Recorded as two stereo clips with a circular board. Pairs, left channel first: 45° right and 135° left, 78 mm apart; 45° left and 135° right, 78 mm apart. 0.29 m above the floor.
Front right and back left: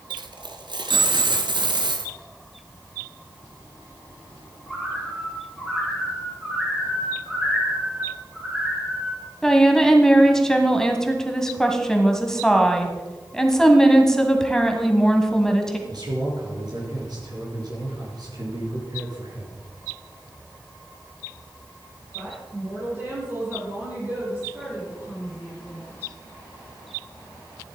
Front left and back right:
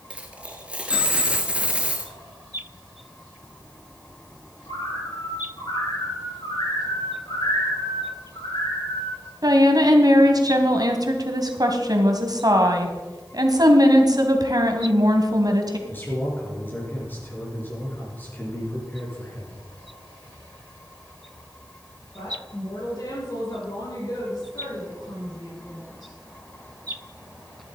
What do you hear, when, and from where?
0.1 s a dropped coin: 150° left, 1.5 m
4.7 s a bird: 55° left, 6 m
9.4 s a woman speaking: 130° right, 1.8 m
15.9 s a man speaking: 110° left, 5 m
22.1 s a woman speaking: 75° left, 6 m